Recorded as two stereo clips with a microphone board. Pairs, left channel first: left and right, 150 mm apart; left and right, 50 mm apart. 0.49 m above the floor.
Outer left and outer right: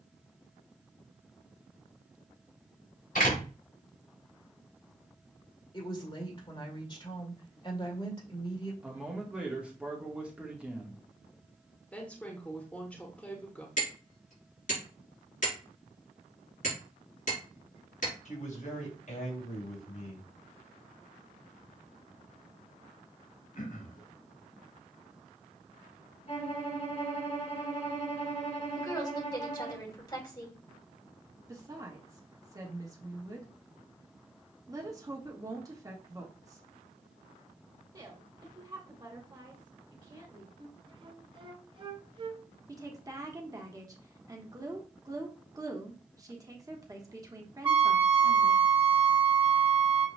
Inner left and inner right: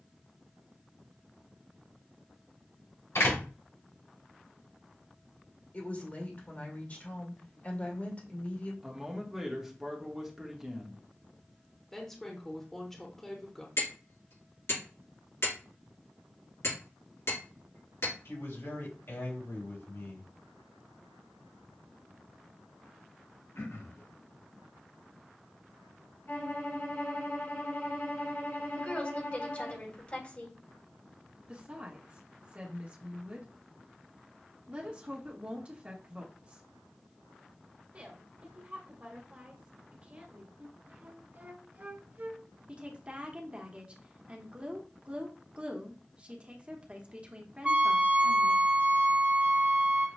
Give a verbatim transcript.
It was late when I reached home, and I went immediately. A moment later, Sparkle whispered again. Then sprinkle with one chopped clove of garlic. He was very angry with me. The girls looked at each other in perplexity. Besides, said Miss Weirwood, let us hope it won't affect votes. Still, if you have the butterflies, you can't leave poop. He takes bag and baggage, and glue, glue, glue, she takes her place between friend thoughts and life.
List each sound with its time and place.
3.1 s a door slam: 75° left (ahead or behind), 2.5 m
5.7 s a woman speaking: 35° left (ahead or behind), 1.8 m
8.8 s a man speaking: 10° right (ahead or behind), 1.0 m
11.9 s a woman speaking: 10° left (ahead or behind), 0.9 m
13.8 s hammering: 60° left (ahead or behind), 3.5 m
18.2 s a man speaking: 65° left (ahead or behind), 3.5 m
23.6 s throat clearing: 60° left (ahead or behind), 0.9 m
26.3 s a violin: 55° left (ahead or behind), 2 m
28.8 s a woman speaking: 30° left (ahead or behind), 2 m
31.5 s a woman speaking: 25° right (ahead or behind), 1.0 m
37.9 s a woman speaking: 30° right (ahead or behind), 1.5 m
40.6 s a flute: 35° right (ahead or behind), 0.6 m
42.7 s a woman speaking: 25° right (ahead or behind), 1.0 m
47.6 s a trumpet: 35° right (ahead or behind), 1.3 m